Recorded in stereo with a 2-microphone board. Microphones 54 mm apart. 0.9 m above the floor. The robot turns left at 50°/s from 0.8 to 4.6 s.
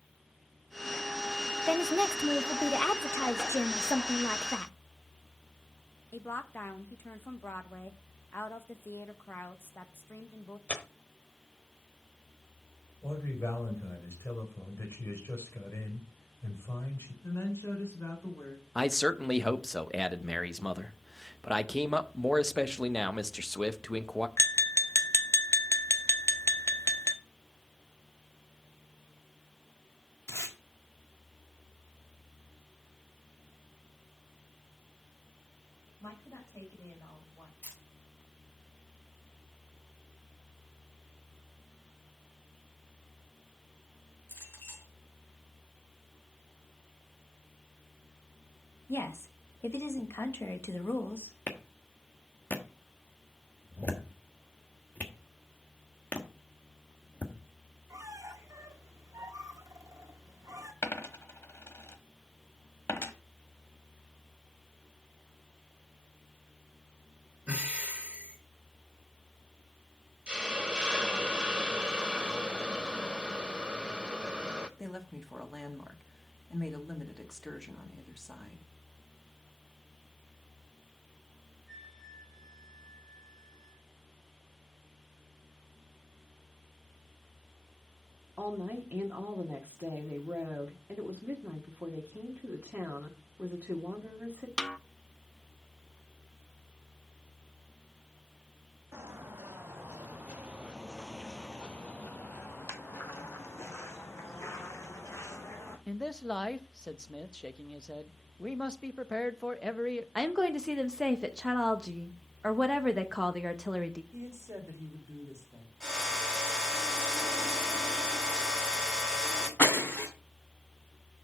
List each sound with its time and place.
1.7 s a woman speaking: 165° right, 0.6 m; by 4.8 s 50° left, 0.6 m
6.1 s a woman speaking: 45° left (ahead or behind), 0.8 m
10.7 s tearing paper: 25° left (ahead or behind), 0.8 m
13.0 s a man speaking: 55° left (ahead or behind), 3.5 m
17.2 s a woman speaking: 55° left (ahead or behind), 4 m
18.8 s a man speaking: 5° right (ahead or behind), 0.6 m
24.4 s tapping: 60° left (ahead or behind), 0.7 m
30.3 s tape being pulled: 70° left (ahead or behind), 1.8 m
36.0 s a woman speaking: 75° left (ahead or behind), 4 m
37.6 s a camera shutter: 35° left (ahead or behind), 5 m
44.3 s a clink: 45° left (ahead or behind), 5.5 m
48.9 s a woman speaking: 55° left (ahead or behind), 1.3 m
51.5 s a clap: 35° left (ahead or behind), 1.3 m
57.9 s a squeak: 85° right, 1.1 m
60.8 s a dropped coin: 55° left (ahead or behind), 1.1 m
67.5 s breathing: 25° right (ahead or behind), 2 m
70.3 s a hiss: 20° right (ahead or behind), 0.7 m
74.8 s a woman speaking: 10° left (ahead or behind), 1.3 m
81.7 s a flute: 5° right (ahead or behind), 4 m
88.4 s a woman speaking: 30° right (ahead or behind), 1.4 m
94.6 s a snare drum: 15° left (ahead or behind), 0.5 m
98.9 s footsteps: 55° right (ahead or behind), 1.6 m; by 105.8 s 65° left (ahead or behind), 3 m
105.9 s a man speaking: 15° left (ahead or behind), 0.6 m
110.2 s a woman speaking: 10° right (ahead or behind), 0.5 m
114.1 s a woman speaking: 65° right (ahead or behind), 1.9 m
115.8 s a drill: 15° left (ahead or behind), 4.5 m
119.6 s breaking glass: 50° left (ahead or behind), 4.5 m